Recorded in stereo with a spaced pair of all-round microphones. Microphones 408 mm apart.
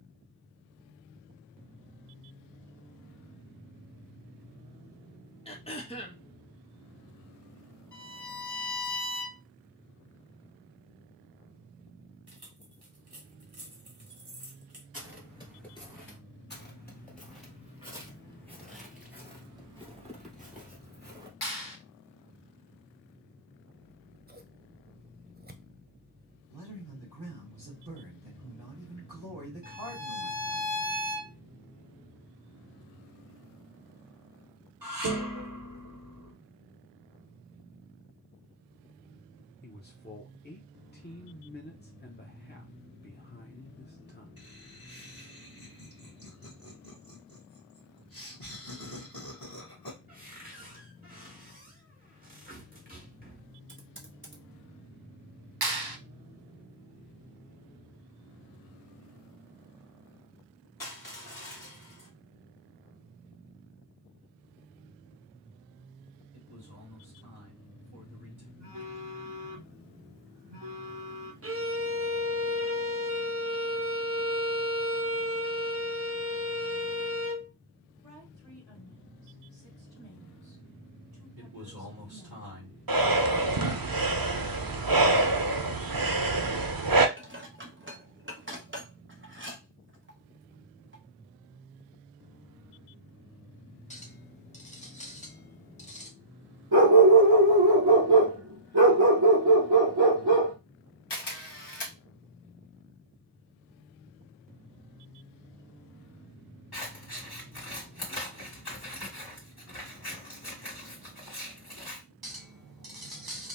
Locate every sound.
5.5 s throat clearing: 15° left (ahead or behind), 0.7 m
7.9 s a violin: 70° left (ahead or behind), 1.4 m
12.3 s keys jangling: 65° right (ahead or behind), 1.1 m
14.9 s footsteps: 35° right (ahead or behind), 1.8 m; by 16.2 s 35° left (ahead or behind), 1.8 m
16.5 s footsteps: 25° left (ahead or behind), 1.9 m; by 21.3 s 25° right (ahead or behind), 2.0 m
21.4 s a clap: 65° left (ahead or behind), 1.4 m
23.8 s scissors: 25° right (ahead or behind), 0.5 m
26.5 s a man speaking: 70° right (ahead or behind), 2.5 m
29.6 s a violin: 20° right (ahead or behind), 1.3 m
34.8 s dishes clattering: 55° right (ahead or behind), 1.2 m
39.6 s a man speaking: 25° left (ahead or behind), 0.6 m
44.4 s laughter: 55° left (ahead or behind), 1.2 m
50.1 s a cupboard door: 20° right (ahead or behind), 1.4 m
53.7 s typing on a keyboard: 30° right (ahead or behind), 0.9 m
55.6 s a clap: 65° right (ahead or behind), 0.7 m
60.8 s crushing: 50° left (ahead or behind), 1.1 m
66.3 s a man speaking: 70° right (ahead or behind), 1.9 m
68.6 s a phone buzzing: 80° right, 3 m
71.4 s a violin: 35° right (ahead or behind), 0.5 m
78.0 s a woman speaking: 55° right (ahead or behind), 2.5 m
81.4 s a man speaking: 75° right (ahead or behind), 3 m
82.9 s breathing: 55° right (ahead or behind), 0.6 m
87.2 s dishes clattering: 30° right (ahead or behind), 0.8 m
93.9 s a clink: 20° left (ahead or behind), 0.7 m
96.7 s a dog barking: 65° right (ahead or behind), 2 m
101.1 s a camera shutter: 85° left, 1.1 m
106.7 s scissors: 65° left (ahead or behind), 1.7 m
112.2 s a clink: 60° right (ahead or behind), 1.2 m